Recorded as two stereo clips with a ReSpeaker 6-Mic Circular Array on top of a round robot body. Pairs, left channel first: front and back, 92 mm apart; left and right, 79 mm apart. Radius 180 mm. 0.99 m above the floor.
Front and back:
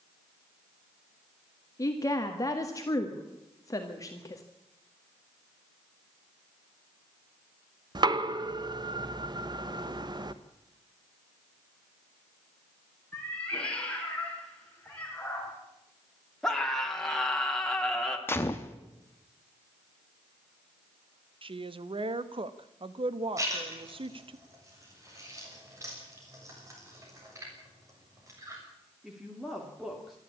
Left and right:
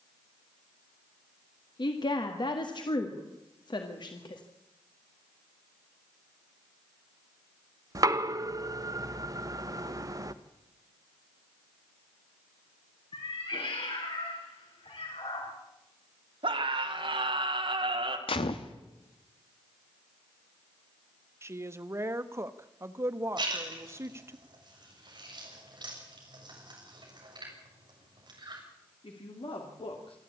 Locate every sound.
1.8 s a woman speaking: 55° left, 1.9 m
8.0 s knocking: 140° right, 1.4 m
13.1 s a cat meowing: 80° left, 4.5 m
16.4 s a scream: 85° right, 4 m
18.3 s a gunshot: 65° left, 0.7 m
21.4 s a woman speaking: 150° right, 1.3 m
23.4 s a splash: 120° right, 7 m
29.0 s a woman speaking: 95° left, 3 m